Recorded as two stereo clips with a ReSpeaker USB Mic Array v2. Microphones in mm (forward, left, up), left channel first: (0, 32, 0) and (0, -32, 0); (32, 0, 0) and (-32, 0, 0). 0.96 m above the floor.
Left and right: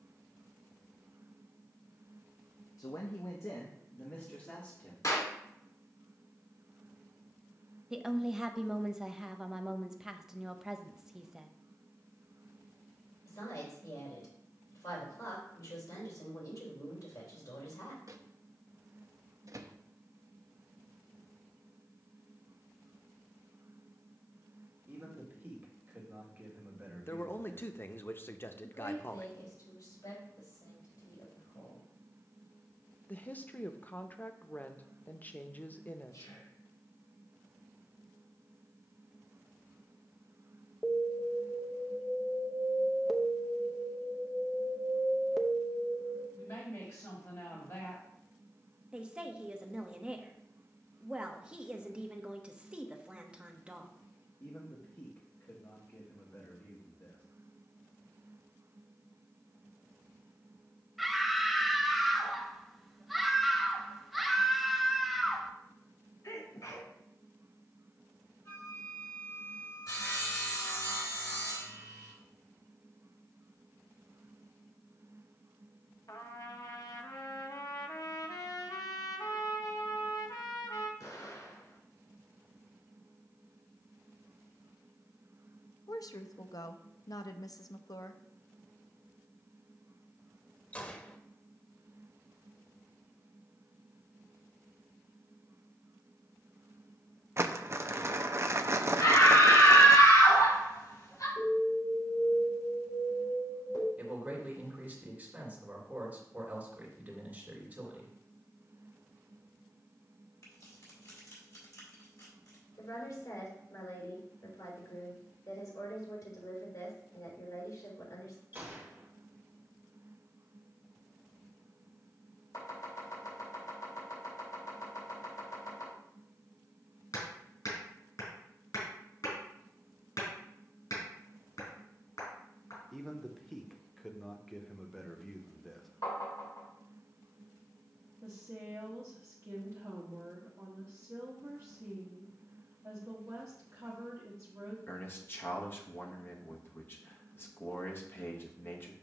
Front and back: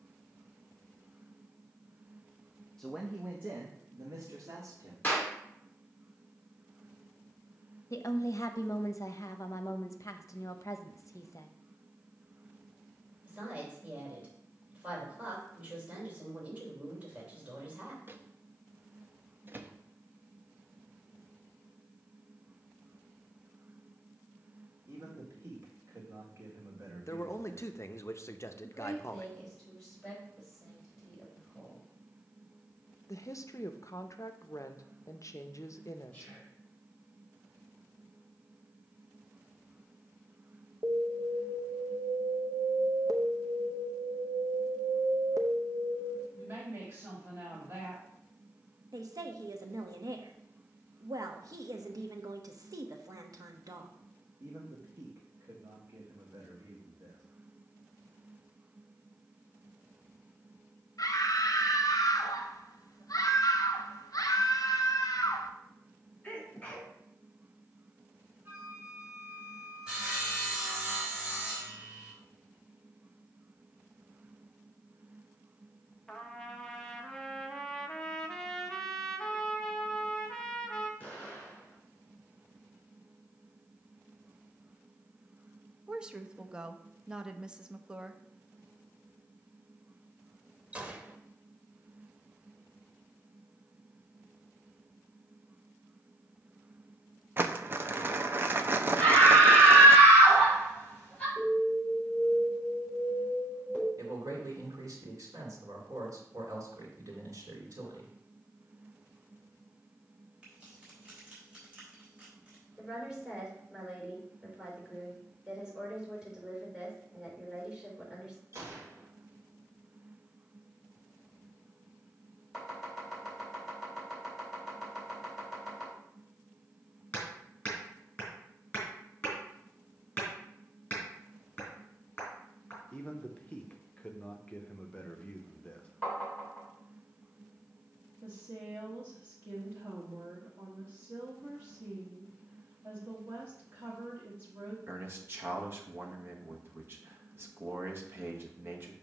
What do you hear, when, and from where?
2.8 s a man speaking: 80° left, 0.6 m; by 4.9 s 155° left, 2.0 m
5.0 s a clap: 65° left, 2.5 m
7.9 s a woman speaking: 10° right, 0.7 m
13.3 s a woman speaking: 115° left, 3 m
18.1 s a microwave: 125° right, 0.5 m
24.9 s a man speaking: 150° right, 1.8 m
27.1 s a man speaking: 40° left, 0.5 m
28.6 s a woman speaking: 85° left, 4 m
33.1 s a woman speaking: 30° left, 0.5 m
36.1 s whispering: 75° left, 3.5 m
40.8 s an alarm: straight behind, 0.7 m
46.4 s a woman speaking: 130° left, 2.5 m
48.9 s a woman speaking: 165° right, 1.0 m
54.4 s a man speaking: 135° left, 1.4 m
61.0 s a scream: straight ahead, 0.6 m
66.2 s a sneeze: 70° left, 2.5 m
68.5 s a flute: 125° left, 2 m
69.9 s sawing: 105° left, 4 m
76.1 s a trumpet: 80° left, 0.8 m
81.0 s an explosion: 70° left, 3 m
85.9 s a woman speaking: 105° left, 0.6 m
90.7 s a gunshot: 140° left, 0.7 m
97.4 s crumpling: 130° right, 0.5 m
99.0 s a scream: 70° left, 4 m
101.4 s an alarm: 75° left, 4 m
104.0 s a man speaking: 155° right, 2.5 m
110.4 s keys jangling: 110° left, 3.5 m
112.8 s a woman speaking: 100° left, 4 m
118.5 s a gunshot: 145° right, 1.5 m
122.5 s chopping: 90° left, 4 m
127.1 s hammering: 70° left, 3.5 m
132.9 s a man speaking: 5° left, 0.7 m
136.0 s tapping: 75° left, 2.5 m
138.2 s a woman speaking: 130° right, 1.3 m
144.9 s a man speaking: 135° left, 1.2 m